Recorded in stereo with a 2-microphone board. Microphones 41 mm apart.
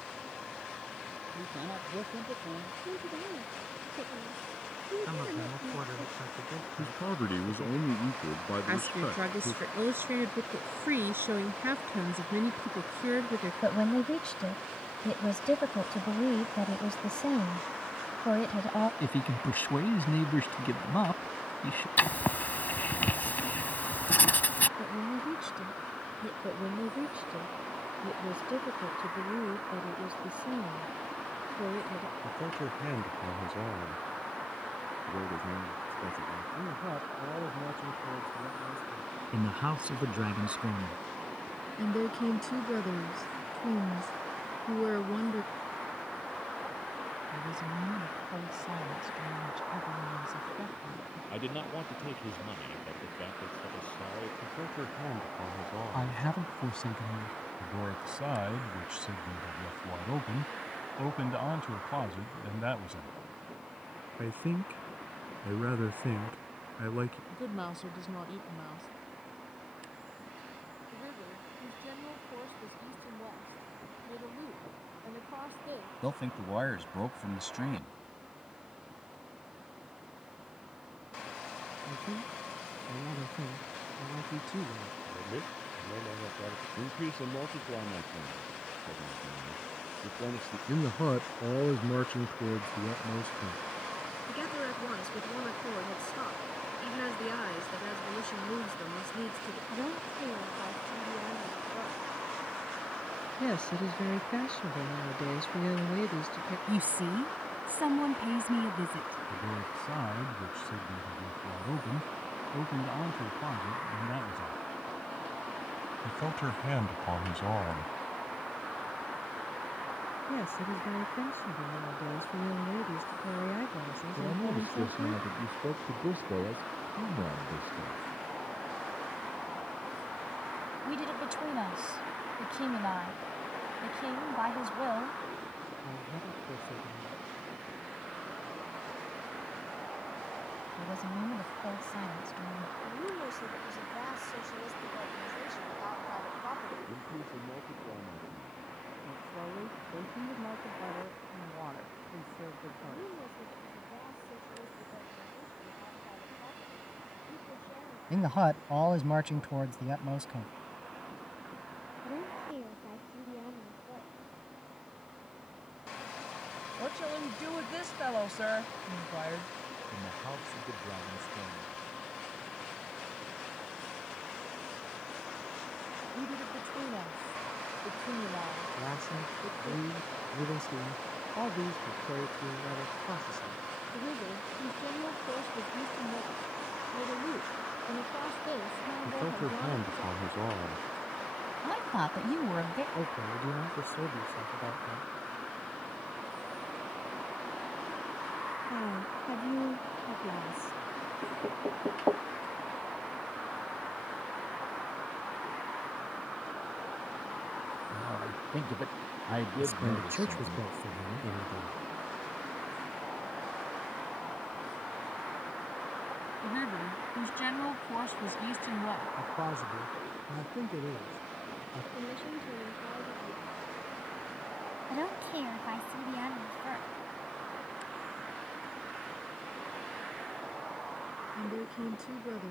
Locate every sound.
1.4 s a man speaking: 50° right (ahead or behind)
2.9 s a woman speaking: 70° right (ahead or behind)
5.1 s a man speaking: 35° right (ahead or behind)
6.8 s a man speaking: 65° left (ahead or behind)
8.7 s a woman speaking: 70° right (ahead or behind)
13.6 s a woman speaking: 25° left (ahead or behind)
19.0 s a man speaking: 50° left (ahead or behind)
22.0 s writing: 50° left (ahead or behind)
24.8 s a woman speaking: 15° right (ahead or behind)
26.4 s a woman speaking: 35° right (ahead or behind)
32.2 s a man speaking: 15° right (ahead or behind)
35.1 s a man speaking: 60° right (ahead or behind)
36.5 s a man speaking: 65° right (ahead or behind)
39.3 s a man speaking: 30° right (ahead or behind)
41.8 s a woman speaking: 10° left (ahead or behind)
47.3 s a woman speaking: 20° right (ahead or behind)
51.3 s a man speaking: 30° left (ahead or behind)
54.4 s a man speaking: 25° right (ahead or behind)
55.9 s a man speaking: 20° left (ahead or behind)
57.6 s a man speaking: 25° right (ahead or behind)
64.2 s a man speaking: 50° right (ahead or behind)
67.3 s a woman speaking: 10° right (ahead or behind)
70.9 s a woman speaking: 55° right (ahead or behind)
76.0 s a man speaking: 10° right (ahead or behind)
81.9 s a man speaking: 10° right (ahead or behind)
85.1 s a man speaking: 20° left (ahead or behind)
86.8 s a man speaking: 30° left (ahead or behind)
90.7 s a man speaking: 35° left (ahead or behind)
94.3 s a woman speaking: 20° left (ahead or behind)
99.7 s a woman speaking: 35° right (ahead or behind)
103.4 s a woman speaking: 25° left (ahead or behind)
106.7 s a woman speaking: 45° right (ahead or behind)
109.3 s a man speaking: 25° left (ahead or behind)
116.0 s a man speaking: 15° left (ahead or behind)
120.3 s a woman speaking: 70° left (ahead or behind)
124.2 s a man speaking: 45° right (ahead or behind)
130.8 s a woman speaking: 25° right (ahead or behind)
135.8 s a man speaking: 55° left (ahead or behind)
140.8 s a woman speaking: 25° left (ahead or behind)
142.8 s a woman speaking: centre (ahead or behind)
146.9 s a man speaking: 15° left (ahead or behind)
149.0 s a woman speaking: 20° right (ahead or behind)
152.8 s a woman speaking: 60° left (ahead or behind)
158.1 s a man speaking: 20° right (ahead or behind)
162.0 s a woman speaking: 20° right (ahead or behind)
166.8 s a woman speaking: 15° right (ahead or behind)
169.9 s a man speaking: 15° right (ahead or behind)
176.1 s a woman speaking: 40° right (ahead or behind)
178.8 s a man speaking: 20° left (ahead or behind)
183.9 s a woman speaking: 40° left (ahead or behind)
189.1 s a man speaking: 70° right (ahead or behind)
191.6 s a woman speaking: 10° left (ahead or behind)
192.9 s a man speaking: 65° left (ahead or behind)
198.7 s a woman speaking: 75° left (ahead or behind)
201.2 s knocking: 60° right (ahead or behind)
207.9 s a man speaking: 30° right (ahead or behind)
209.6 s a man speaking: 70° right (ahead or behind)
216.4 s a woman speaking: 50° left (ahead or behind)
219.2 s a man speaking: 70° right (ahead or behind)
221.9 s a woman speaking: 30° right (ahead or behind)
224.9 s a woman speaking: 50° right (ahead or behind)
231.3 s a woman speaking: 20° right (ahead or behind)